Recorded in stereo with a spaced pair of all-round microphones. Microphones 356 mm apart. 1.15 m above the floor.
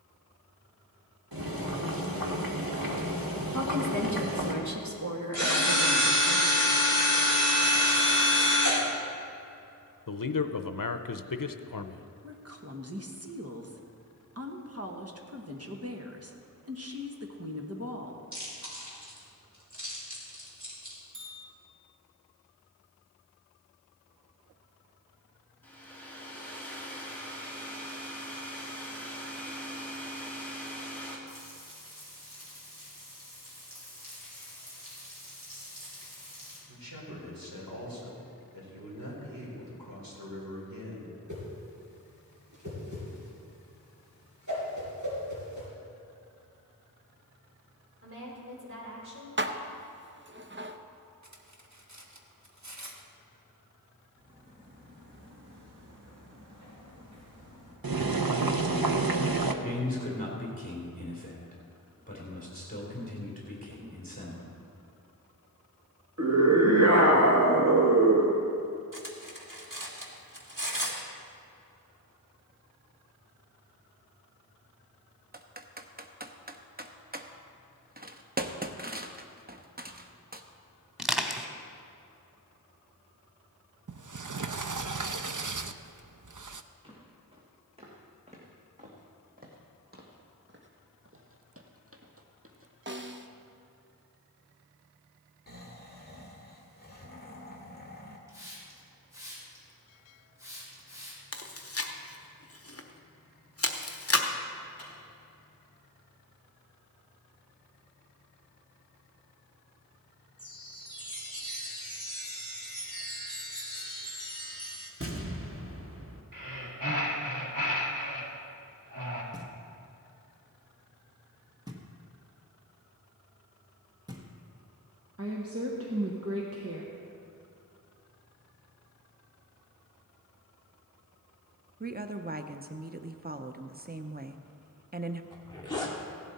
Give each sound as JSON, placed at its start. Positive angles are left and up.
{"t": 1.3, "sound": "boiling", "side_deg": -70, "distance_m": 1.7}
{"t": 3.5, "sound": "a woman speaking", "side_deg": -50, "distance_m": 1.9}
{"t": 5.3, "sound": "a drill", "side_deg": -50, "distance_m": 4.5}
{"t": 10.1, "sound": "a man speaking", "side_deg": 65, "distance_m": 0.6}
{"t": 12.2, "sound": "a woman speaking", "side_deg": -40, "distance_m": 1.3}
{"t": 18.3, "sound": "chewing", "side_deg": -50, "distance_m": 3.5}
{"t": 21.1, "sound": "a bell", "side_deg": -80, "distance_m": 5.0}
{"t": 25.6, "sound": "a hair dryer", "side_deg": 5, "distance_m": 2.0}
{"t": 31.3, "sound": "frying", "side_deg": -45, "distance_m": 5.0}
{"t": 36.7, "sound": "a man speaking", "side_deg": -70, "distance_m": 4.5}
{"t": 41.3, "sound": "a whoosh", "side_deg": -55, "distance_m": 5.0}
{"t": 48.0, "sound": "a woman speaking", "side_deg": -35, "distance_m": 4.5}
{"t": 49.4, "sound": "dishes clattering", "side_deg": -30, "distance_m": 0.6}
{"t": 51.2, "sound": "cutlery clinking", "side_deg": -50, "distance_m": 1.2}
{"t": 54.2, "sound": "footsteps", "side_deg": -10, "distance_m": 3.5}
{"t": 57.8, "sound": "boiling", "side_deg": -75, "distance_m": 0.7}
{"t": 59.6, "sound": "a man speaking", "side_deg": 25, "distance_m": 3.0}
{"t": 66.2, "sound": "a scream", "side_deg": -45, "distance_m": 1.1}
{"t": 68.9, "sound": "cutlery clinking", "side_deg": -60, "distance_m": 1.5}
{"t": 75.3, "sound": "typing on a keyboard", "side_deg": -25, "distance_m": 0.7}
{"t": 81.0, "sound": "crushing", "side_deg": 0, "distance_m": 1.0}
{"t": 83.9, "sound": "a sliding door", "side_deg": -60, "distance_m": 0.5}
{"t": 86.8, "sound": "footsteps", "side_deg": -15, "distance_m": 3.5}
{"t": 92.9, "sound": "a snare drum", "side_deg": -30, "distance_m": 0.7}
{"t": 95.5, "sound": "snoring", "side_deg": 25, "distance_m": 1.8}
{"t": 98.3, "sound": "a hiss", "side_deg": -10, "distance_m": 4.0}
{"t": 101.3, "sound": "chewing", "side_deg": 40, "distance_m": 1.0}
{"t": 104.8, "sound": "a microwave", "side_deg": -85, "distance_m": 4.0}
{"t": 110.4, "sound": "a chime", "side_deg": -30, "distance_m": 1.8}
{"t": 115.0, "sound": "an explosion", "side_deg": -40, "distance_m": 1.2}
{"t": 116.3, "sound": "breathing", "side_deg": -65, "distance_m": 1.9}
{"t": 119.3, "sound": "knocking", "side_deg": -10, "distance_m": 1.3}
{"t": 125.2, "sound": "a woman speaking", "side_deg": -40, "distance_m": 1.1}
{"t": 131.8, "sound": "a woman speaking", "side_deg": -25, "distance_m": 0.5}
{"t": 135.3, "sound": "a zipper", "side_deg": 10, "distance_m": 1.7}